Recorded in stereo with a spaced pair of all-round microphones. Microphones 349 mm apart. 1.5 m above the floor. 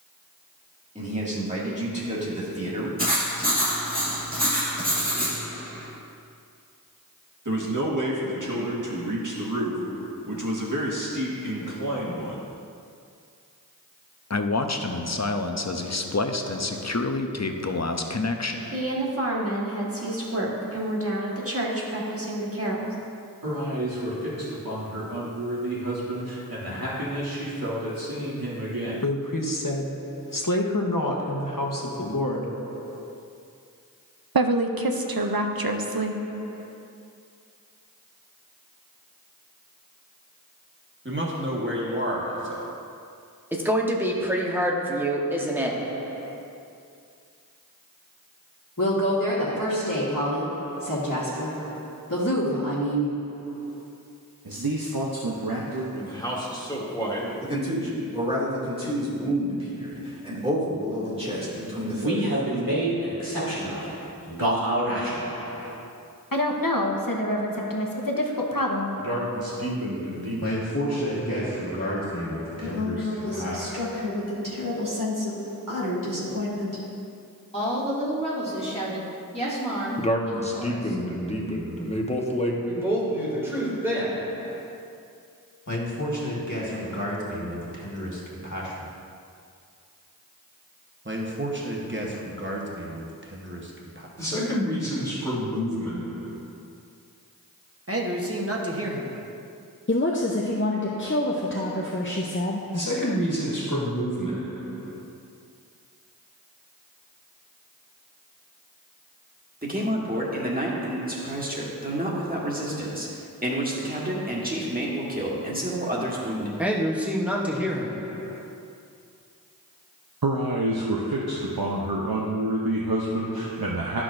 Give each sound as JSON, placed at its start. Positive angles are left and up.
{"t": 0.9, "sound": "a man speaking", "side_deg": -20, "distance_m": 2.0}
{"t": 3.0, "sound": "writing", "side_deg": -25, "distance_m": 2.0}
{"t": 7.5, "sound": "a man speaking", "side_deg": -55, "distance_m": 1.6}
{"t": 14.3, "sound": "a man speaking", "side_deg": 50, "distance_m": 0.6}
{"t": 18.7, "sound": "a woman speaking", "side_deg": -40, "distance_m": 1.5}
{"t": 23.4, "sound": "a man speaking", "side_deg": -80, "distance_m": 2.5}
{"t": 29.0, "sound": "a woman speaking", "side_deg": 65, "distance_m": 1.0}
{"t": 34.4, "sound": "a woman speaking", "side_deg": -75, "distance_m": 0.6}
{"t": 41.0, "sound": "a man speaking", "side_deg": -35, "distance_m": 1.5}
{"t": 43.5, "sound": "a woman speaking", "side_deg": -5, "distance_m": 1.1}
{"t": 48.8, "sound": "a woman speaking", "side_deg": 50, "distance_m": 1.5}
{"t": 54.5, "sound": "a man speaking", "side_deg": -70, "distance_m": 0.7}
{"t": 56.0, "sound": "a man speaking", "side_deg": 10, "distance_m": 1.7}
{"t": 57.4, "sound": "a man speaking", "side_deg": -15, "distance_m": 2.5}
{"t": 62.0, "sound": "a man speaking", "side_deg": -70, "distance_m": 2.5}
{"t": 66.3, "sound": "a woman speaking", "side_deg": 65, "distance_m": 1.0}
{"t": 69.0, "sound": "a man speaking", "side_deg": -75, "distance_m": 1.8}
{"t": 70.4, "sound": "a man speaking", "side_deg": 45, "distance_m": 1.7}
{"t": 72.6, "sound": "a woman speaking", "side_deg": -60, "distance_m": 2.0}
{"t": 77.5, "sound": "a woman speaking", "side_deg": 15, "distance_m": 2.0}
{"t": 80.0, "sound": "a man speaking", "side_deg": 20, "distance_m": 1.1}
{"t": 82.7, "sound": "a woman speaking", "side_deg": -5, "distance_m": 2.5}
{"t": 85.7, "sound": "a man speaking", "side_deg": 55, "distance_m": 1.8}
{"t": 91.0, "sound": "a man speaking", "side_deg": -35, "distance_m": 1.0}
{"t": 94.2, "sound": "a man speaking", "side_deg": 10, "distance_m": 3.0}
{"t": 97.9, "sound": "a man speaking", "side_deg": -40, "distance_m": 1.1}
{"t": 99.9, "sound": "a woman speaking", "side_deg": 35, "distance_m": 0.6}
{"t": 102.7, "sound": "a man speaking", "side_deg": 60, "distance_m": 1.7}
{"t": 109.6, "sound": "a man speaking", "side_deg": -25, "distance_m": 1.4}
{"t": 116.6, "sound": "a man speaking", "side_deg": -5, "distance_m": 0.8}
{"t": 120.2, "sound": "a man speaking", "side_deg": -80, "distance_m": 0.7}